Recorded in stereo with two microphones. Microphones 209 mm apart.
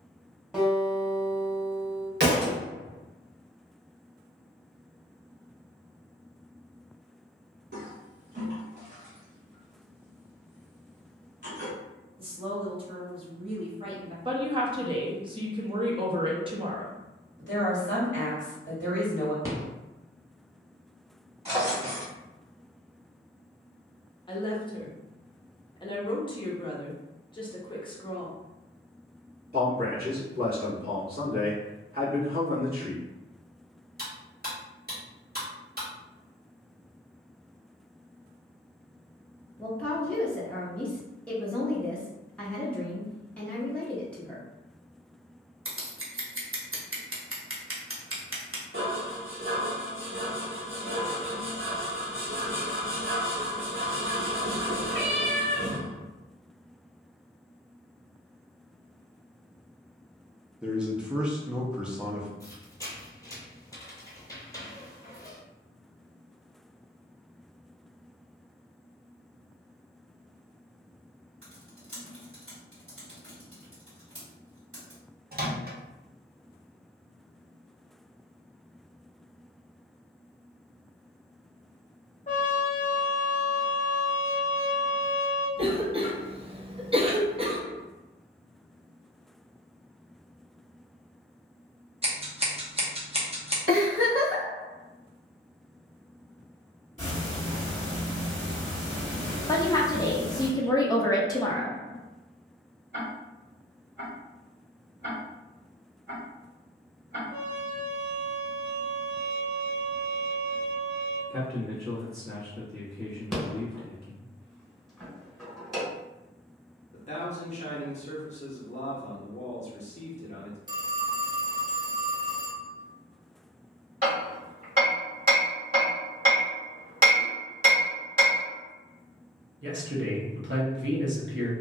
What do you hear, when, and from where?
0.5 s a guitar: 5° right (ahead or behind), 1.1 m
2.2 s a thud: 55° right (ahead or behind), 1.1 m
7.7 s a toilet flushing: 50° right (ahead or behind), 1.0 m
12.2 s a woman speaking: 25° right (ahead or behind), 1.0 m
14.2 s a woman speaking: 25° right (ahead or behind), 0.6 m
17.4 s a woman speaking: 55° right (ahead or behind), 2.0 m
19.4 s a rattle: 15° right (ahead or behind), 1.1 m
21.4 s a drawer: 25° right (ahead or behind), 1.4 m
24.3 s a woman speaking: 20° left (ahead or behind), 0.6 m
29.5 s a man speaking: 45° right (ahead or behind), 1.5 m
34.0 s cutlery clinking: 45° right (ahead or behind), 1.4 m
39.6 s a woman speaking: 5° left (ahead or behind), 0.7 m
45.6 s scissors: 75° right (ahead or behind), 0.7 m
48.7 s dishes clattering: 65° right (ahead or behind), 1.0 m
54.9 s a cat meowing: 65° right (ahead or behind), 1.3 m
60.6 s a man speaking: 5° right (ahead or behind), 0.6 m
62.4 s a squeak: 15° left (ahead or behind), 0.8 m
71.4 s typing on a keyboard: 75° right (ahead or behind), 1.9 m
75.3 s a microwave: 45° right (ahead or behind), 0.6 m
82.3 s a trumpet: 35° left (ahead or behind), 0.7 m
85.6 s a cough: 25° right (ahead or behind), 0.5 m
92.0 s scissors: 25° right (ahead or behind), 0.7 m
93.7 s a giggle: 75° right (ahead or behind), 1.2 m
97.0 s ticking: 60° right (ahead or behind), 1.9 m
99.5 s a woman speaking: 15° left (ahead or behind), 0.5 m
102.9 s ticking: 55° right (ahead or behind), 1.1 m
107.3 s a trumpet: 50° right (ahead or behind), 1.6 m
111.3 s a man speaking: 10° right (ahead or behind), 1.4 m
113.3 s a rattle: centre (ahead or behind), 1.0 m
116.9 s a man speaking: 35° left (ahead or behind), 0.7 m
120.7 s a phone ringing: 20° right (ahead or behind), 0.6 m
124.0 s hammering: 40° right (ahead or behind), 1.4 m
129.6 s a man speaking: 60° right (ahead or behind), 0.9 m